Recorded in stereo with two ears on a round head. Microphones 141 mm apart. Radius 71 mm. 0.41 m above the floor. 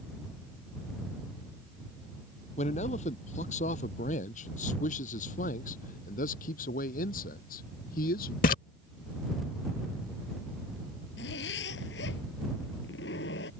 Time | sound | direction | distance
2.6 | a man speaking | 45° left (ahead or behind) | ?
8.4 | a splash | 55° left (ahead or behind) | ?
11.2 | a zipper | 80° left | ?